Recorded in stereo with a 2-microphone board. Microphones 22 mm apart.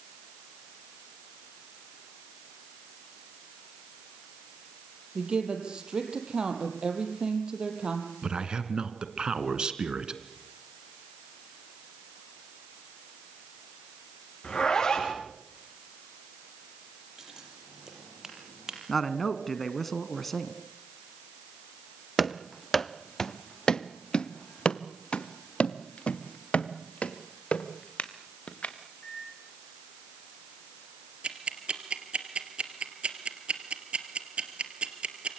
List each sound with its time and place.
5.2 s a woman speaking: 45° right (ahead or behind), 4.5 m
8.2 s a man speaking: 45° right (ahead or behind), 2 m
14.4 s a zipper: 40° left (ahead or behind), 8.5 m
17.2 s scissors: 25° right (ahead or behind), 5 m
18.9 s a man speaking: 10° left (ahead or behind), 1.4 m
22.2 s running footsteps: centre (ahead or behind), 1.3 m; by 28.8 s 85° left, 3 m
29.0 s a microwave: 55° left (ahead or behind), 6.5 m
31.2 s ticking: 65° right (ahead or behind), 2.5 m